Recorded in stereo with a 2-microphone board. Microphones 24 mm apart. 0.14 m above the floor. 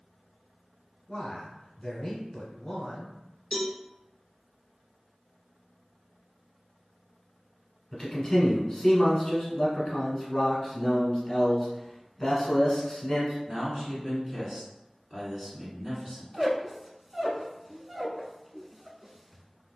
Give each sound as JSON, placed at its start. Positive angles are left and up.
{"t": 1.1, "sound": "a man speaking", "side_deg": 15, "distance_m": 1.1}
{"t": 3.5, "sound": "a cowbell", "side_deg": 20, "distance_m": 1.0}
{"t": 7.9, "sound": "a man speaking", "side_deg": 20, "distance_m": 1.1}
{"t": 13.5, "sound": "a man speaking", "side_deg": -20, "distance_m": 1.2}
{"t": 16.3, "sound": "a squeak", "side_deg": -20, "distance_m": 0.5}